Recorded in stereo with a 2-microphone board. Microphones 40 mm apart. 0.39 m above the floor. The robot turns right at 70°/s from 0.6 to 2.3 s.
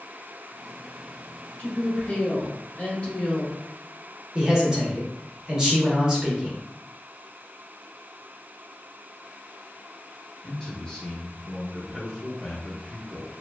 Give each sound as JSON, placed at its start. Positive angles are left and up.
{"t": 1.6, "sound": "a woman speaking", "azimuth_deg": 75, "distance_m": 0.8}
{"t": 4.3, "sound": "a man speaking", "side_deg": -20, "distance_m": 0.8}
{"t": 10.4, "sound": "a man speaking", "side_deg": 20, "distance_m": 0.8}